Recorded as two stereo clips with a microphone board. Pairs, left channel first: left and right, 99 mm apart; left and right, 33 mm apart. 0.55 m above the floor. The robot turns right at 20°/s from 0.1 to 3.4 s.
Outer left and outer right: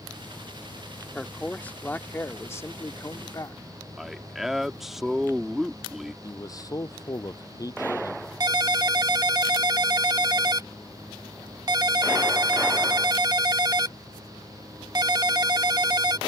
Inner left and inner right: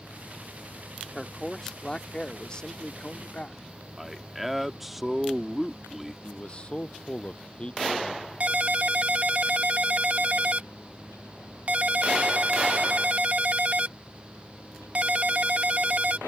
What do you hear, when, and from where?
1.1 s a man speaking: 15° left; by 3.6 s 60° left
4.0 s a man speaking: 5° right (ahead or behind)
6.2 s a man speaking: 35° left (ahead or behind)
8.4 s a ringtone: 40° right (ahead or behind)